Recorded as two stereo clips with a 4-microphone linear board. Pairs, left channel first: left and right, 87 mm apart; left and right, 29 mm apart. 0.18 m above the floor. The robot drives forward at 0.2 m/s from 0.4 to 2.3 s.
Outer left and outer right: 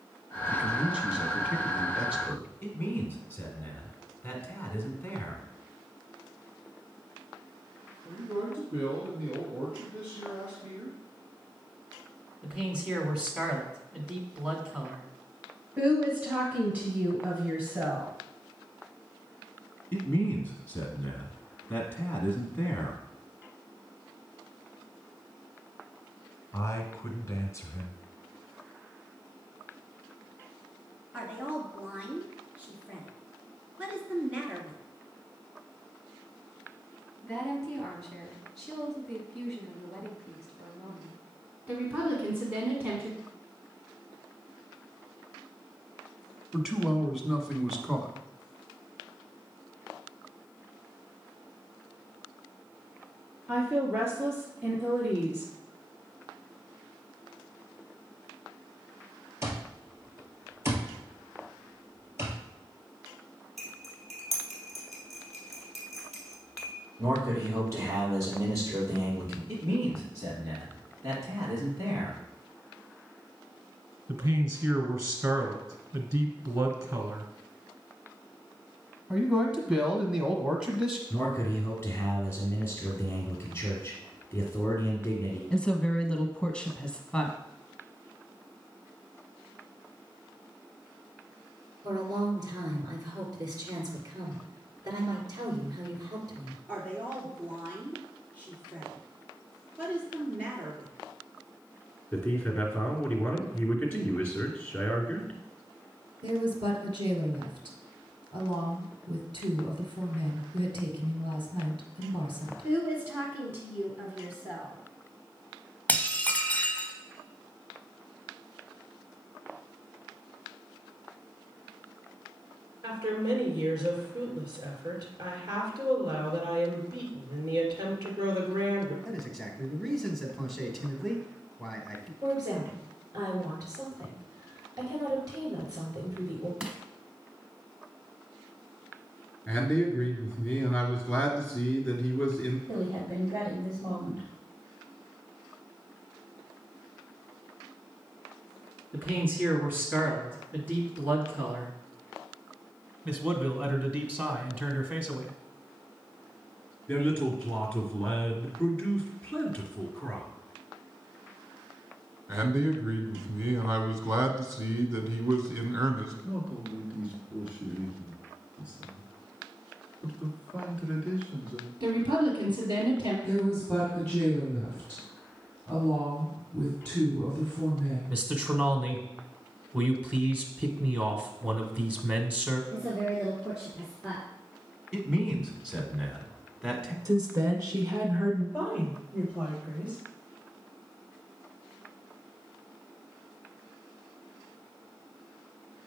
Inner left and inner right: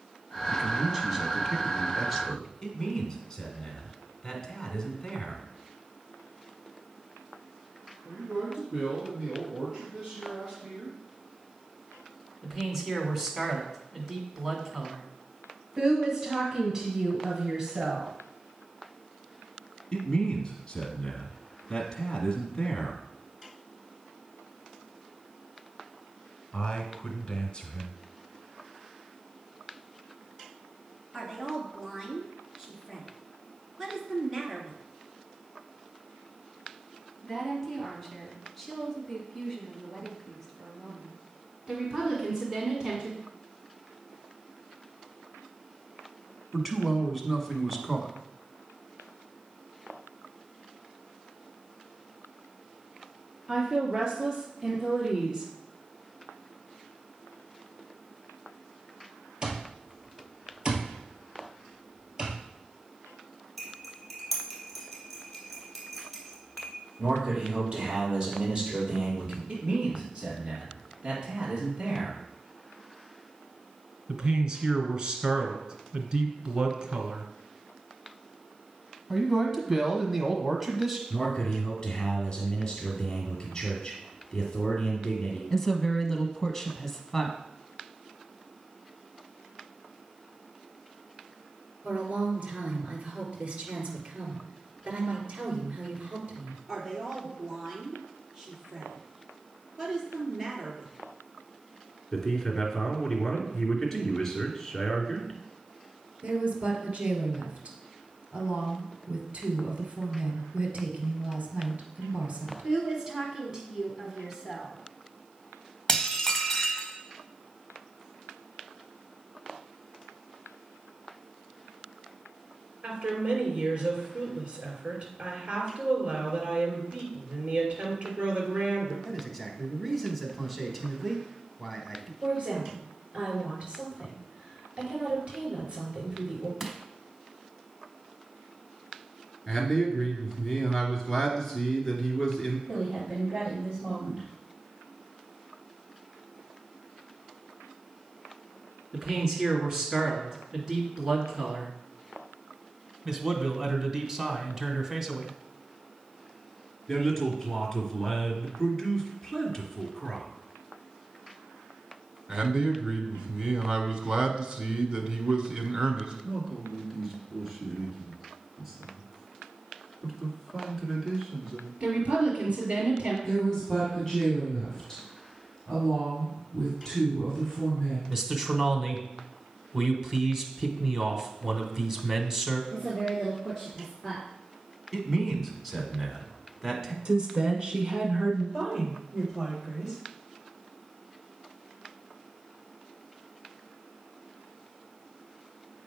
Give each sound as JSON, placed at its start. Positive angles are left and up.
{"t": 0.5, "sound": "a man speaking", "side_deg": -15, "distance_m": 1.2}
{"t": 2.6, "sound": "a man speaking", "side_deg": 20, "distance_m": 1.8}
{"t": 8.1, "sound": "a man speaking", "side_deg": -20, "distance_m": 2.0}
{"t": 12.4, "sound": "a man speaking", "side_deg": -15, "distance_m": 1.8}
{"t": 15.8, "sound": "a woman speaking", "side_deg": -20, "distance_m": 1.5}
{"t": 19.9, "sound": "a man speaking", "side_deg": 25, "distance_m": 1.2}
{"t": 26.5, "sound": "a man speaking", "side_deg": 35, "distance_m": 1.5}
{"t": 31.1, "sound": "a woman speaking", "side_deg": -15, "distance_m": 2.5}
{"t": 37.2, "sound": "a woman speaking", "side_deg": 0, "distance_m": 3.5}
{"t": 41.7, "sound": "a woman speaking", "side_deg": -25, "distance_m": 1.7}
{"t": 46.5, "sound": "a man speaking", "side_deg": -5, "distance_m": 1.3}
{"t": 53.5, "sound": "a woman speaking", "side_deg": -25, "distance_m": 3.5}
{"t": 59.4, "sound": "an alarm clock", "side_deg": -30, "distance_m": 1.9}
{"t": 63.6, "sound": "cutlery clinking", "side_deg": 0, "distance_m": 2.5}
{"t": 67.0, "sound": "a man speaking", "side_deg": -35, "distance_m": 4.0}
{"t": 69.5, "sound": "a man speaking", "side_deg": -35, "distance_m": 2.5}
{"t": 74.1, "sound": "a man speaking", "side_deg": -40, "distance_m": 1.3}
{"t": 79.1, "sound": "a man speaking", "side_deg": -15, "distance_m": 1.0}
{"t": 81.1, "sound": "a man speaking", "side_deg": 20, "distance_m": 1.9}
{"t": 85.5, "sound": "a woman speaking", "side_deg": 10, "distance_m": 1.0}
{"t": 91.8, "sound": "a woman speaking", "side_deg": -50, "distance_m": 2.5}
{"t": 96.7, "sound": "a woman speaking", "side_deg": -15, "distance_m": 3.5}
{"t": 102.1, "sound": "a man speaking", "side_deg": 10, "distance_m": 2.5}
{"t": 106.2, "sound": "a woman speaking", "side_deg": -60, "distance_m": 2.5}
{"t": 112.6, "sound": "a woman speaking", "side_deg": -25, "distance_m": 1.4}
{"t": 115.9, "sound": "dishes clattering", "side_deg": 20, "distance_m": 1.0}
{"t": 122.8, "sound": "a woman speaking", "side_deg": -55, "distance_m": 2.5}
{"t": 129.1, "sound": "a man speaking", "side_deg": 0, "distance_m": 1.1}
{"t": 132.2, "sound": "a woman speaking", "side_deg": -45, "distance_m": 3.0}
{"t": 136.6, "sound": "crushing", "side_deg": -10, "distance_m": 1.0}
{"t": 139.5, "sound": "a man speaking", "side_deg": 10, "distance_m": 2.5}
{"t": 142.7, "sound": "a woman speaking", "side_deg": -45, "distance_m": 3.5}
{"t": 148.9, "sound": "a man speaking", "side_deg": -20, "distance_m": 2.5}
{"t": 153.1, "sound": "a man speaking", "side_deg": -20, "distance_m": 1.1}
{"t": 156.9, "sound": "a man speaking", "side_deg": 10, "distance_m": 2.5}
{"t": 162.3, "sound": "a man speaking", "side_deg": -40, "distance_m": 1.3}
{"t": 166.2, "sound": "a man speaking", "side_deg": -15, "distance_m": 2.5}
{"t": 171.8, "sound": "a woman speaking", "side_deg": -55, "distance_m": 3.0}
{"t": 173.2, "sound": "a woman speaking", "side_deg": 10, "distance_m": 2.5}
{"t": 178.1, "sound": "a man speaking", "side_deg": -20, "distance_m": 1.1}
{"t": 182.7, "sound": "a woman speaking", "side_deg": -5, "distance_m": 2.5}
{"t": 184.9, "sound": "a man speaking", "side_deg": -10, "distance_m": 1.4}
{"t": 187.1, "sound": "a woman speaking", "side_deg": -45, "distance_m": 1.4}
{"t": 188.5, "sound": "a woman speaking", "side_deg": -15, "distance_m": 4.0}